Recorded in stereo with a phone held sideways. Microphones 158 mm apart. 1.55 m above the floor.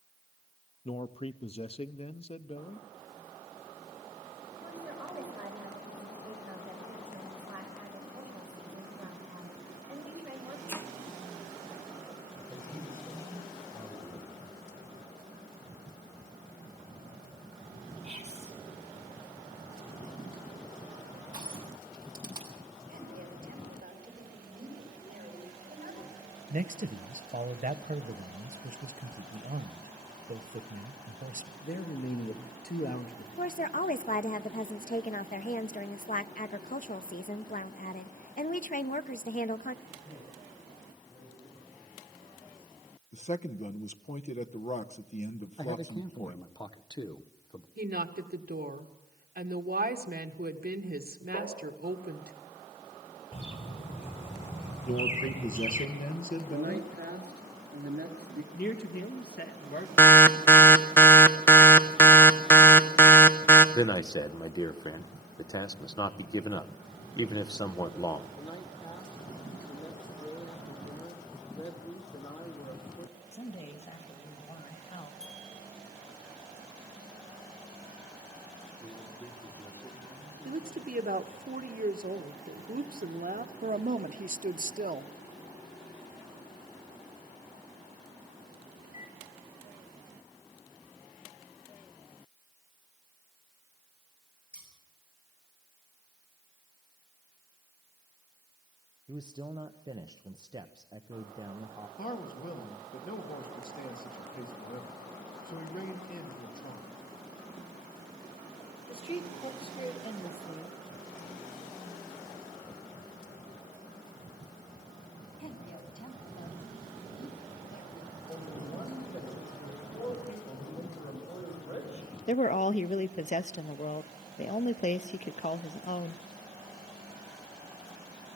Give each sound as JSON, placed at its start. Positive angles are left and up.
{"t": 0.8, "sound": "a man speaking", "side_deg": 40, "distance_m": 0.6}
{"t": 4.6, "sound": "a woman speaking", "side_deg": -10, "distance_m": 7.0}
{"t": 10.7, "sound": "chopping", "side_deg": 15, "distance_m": 0.7}
{"t": 12.5, "sound": "a man speaking", "side_deg": 15, "distance_m": 8.0}
{"t": 18.0, "sound": "whispering", "side_deg": -45, "distance_m": 5.0}
{"t": 21.3, "sound": "crushing", "side_deg": -25, "distance_m": 8.0}
{"t": 22.9, "sound": "a woman speaking", "side_deg": -60, "distance_m": 6.5}
{"t": 26.5, "sound": "a man speaking", "side_deg": -55, "distance_m": 1.0}
{"t": 31.6, "sound": "a man speaking", "side_deg": 70, "distance_m": 1.1}
{"t": 33.4, "sound": "a woman speaking", "side_deg": 60, "distance_m": 0.7}
{"t": 39.9, "sound": "a man speaking", "side_deg": 55, "distance_m": 9.0}
{"t": 43.1, "sound": "a man speaking", "side_deg": 50, "distance_m": 0.8}
{"t": 45.6, "sound": "a man speaking", "side_deg": 30, "distance_m": 1.0}
{"t": 47.8, "sound": "a woman speaking", "side_deg": -75, "distance_m": 1.6}
{"t": 51.3, "sound": "tapping", "side_deg": 60, "distance_m": 6.5}
{"t": 53.3, "sound": "a bird", "side_deg": 50, "distance_m": 3.0}
{"t": 54.9, "sound": "a man speaking", "side_deg": 60, "distance_m": 1.2}
{"t": 56.5, "sound": "a man speaking", "side_deg": -80, "distance_m": 3.5}
{"t": 58.5, "sound": "a man speaking", "side_deg": 85, "distance_m": 2.0}
{"t": 60.0, "sound": "an alarm", "side_deg": 15, "distance_m": 0.9}
{"t": 63.8, "sound": "a man speaking", "side_deg": 25, "distance_m": 0.9}
{"t": 68.4, "sound": "a man speaking", "side_deg": 30, "distance_m": 2.0}
{"t": 73.3, "sound": "a man speaking", "side_deg": 40, "distance_m": 1.8}
{"t": 75.2, "sound": "a bell", "side_deg": 5, "distance_m": 9.0}
{"t": 78.8, "sound": "a man speaking", "side_deg": 15, "distance_m": 4.0}
{"t": 80.5, "sound": "a woman speaking", "side_deg": -65, "distance_m": 1.0}
{"t": 83.6, "sound": "a woman speaking", "side_deg": -60, "distance_m": 0.7}
{"t": 88.8, "sound": "a microwave", "side_deg": 70, "distance_m": 3.0}
{"t": 94.5, "sound": "scissors", "side_deg": 65, "distance_m": 7.0}
{"t": 99.1, "sound": "a man speaking", "side_deg": -25, "distance_m": 0.8}
{"t": 102.0, "sound": "a man speaking", "side_deg": 65, "distance_m": 2.0}
{"t": 108.9, "sound": "a woman speaking", "side_deg": 35, "distance_m": 1.5}
{"t": 115.4, "sound": "a woman speaking", "side_deg": 55, "distance_m": 3.5}
{"t": 118.3, "sound": "a man speaking", "side_deg": 45, "distance_m": 9.5}
{"t": 122.3, "sound": "a woman speaking", "side_deg": 50, "distance_m": 0.5}